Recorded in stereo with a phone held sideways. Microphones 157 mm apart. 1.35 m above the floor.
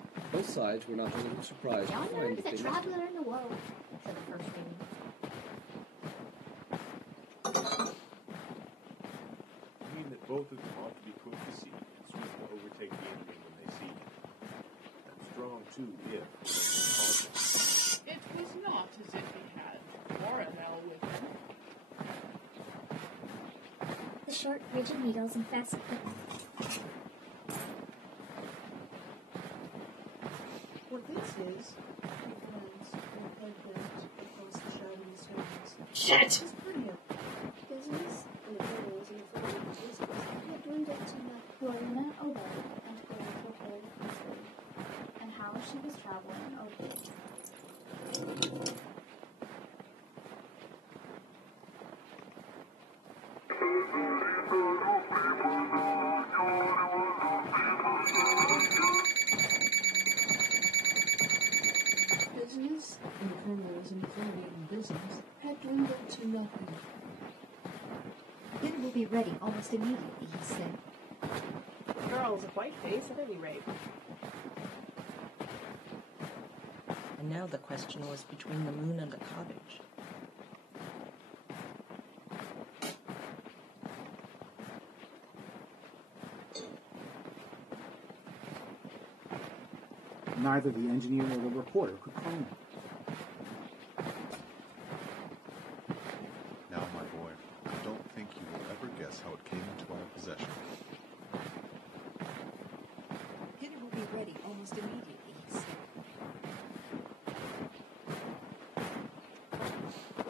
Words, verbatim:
Both sides were not a little surprised to find that they missed traveler in the world, said the first baby. You mean that both of them ought to be put to sea and swift to overtake the enemy when they see him. And strong, too, if... It was not as if he had Morinel with him. The short, rigid needles and fast were these his friends who had bent across the shadowy stones. Shit! His prettier. Business and the girls in the front of the business had dwindled to the Lorena obeyed and Claire prepared peacefully, and how she was traveling obeyed. Business and the colonels in Floridian business had dwindled to nothing. It will be ready almost immediately, he said. The girl's a white face at any rate. And now the question was between the moon and the cottage. Neither the engineer nor the reporter could claim it. Now, my boy, I don't think you will ever guess how it came into our possession. It will be ready almost immediately, he said.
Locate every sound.
0.3 s a man speaking: 70° right (ahead or behind), 0.6 m
1.9 s a woman speaking: 10° left (ahead or behind), 1.9 m
7.4 s dishes clattering: 35° left (ahead or behind), 2.5 m
9.8 s a man speaking: 20° right (ahead or behind), 0.9 m
16.5 s a camera shutter: 30° left (ahead or behind), 1.7 m
18.1 s a woman speaking: 65° right (ahead or behind), 1.1 m
24.3 s a woman speaking: 75° right (ahead or behind), 0.9 m
26.1 s a rattle: 20° right (ahead or behind), 1.7 m
27.5 s a dropped coin: 5° left (ahead or behind), 2.5 m
30.9 s a woman speaking: 20° left (ahead or behind), 2.5 m
36.0 s a shout: 35° left (ahead or behind), 2.5 m
37.7 s a woman speaking: 15° left (ahead or behind), 2.5 m
41.6 s a woman speaking: 30° left (ahead or behind), 2.5 m
46.8 s dripping: 25° right (ahead or behind), 1.1 m
53.5 s singing: 30° left (ahead or behind), 0.5 m
58.1 s an alarm clock: 35° left (ahead or behind), 1.6 m
62.4 s a woman speaking: 75° right (ahead or behind), 1.1 m
68.6 s a woman speaking: centre (ahead or behind), 1.1 m
72.0 s a woman speaking: 10° right (ahead or behind), 1.2 m
77.2 s a woman speaking: 5° left (ahead or behind), 0.7 m
82.8 s a snare drum: centre (ahead or behind), 2 m
86.5 s a cowbell: centre (ahead or behind), 1.3 m
90.3 s a man speaking: 20° right (ahead or behind), 0.5 m
94.3 s a splash: 10° right (ahead or behind), 1.9 m
96.7 s a man speaking: 5° left (ahead or behind), 0.5 m
103.6 s a woman speaking: 50° right (ahead or behind), 0.9 m